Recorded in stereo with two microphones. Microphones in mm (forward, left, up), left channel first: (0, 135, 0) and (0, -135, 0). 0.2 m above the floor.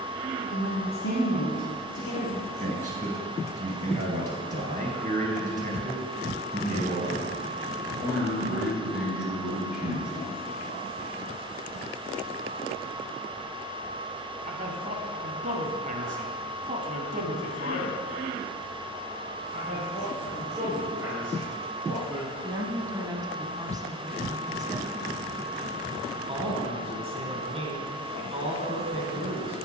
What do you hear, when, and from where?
0.5 s a woman speaking: 55° left (ahead or behind), 2.5 m; by 2.5 s 45° left (ahead or behind), 2 m
2.6 s a man speaking: 30° right (ahead or behind), 3 m
7.8 s a man speaking: 5° right (ahead or behind), 3 m
14.4 s a man speaking: 30° right (ahead or behind), 1.3 m
19.5 s a man speaking: 10° right (ahead or behind), 3 m
22.4 s a woman speaking: 15° right (ahead or behind), 1.1 m
26.3 s a man speaking: 20° right (ahead or behind), 2 m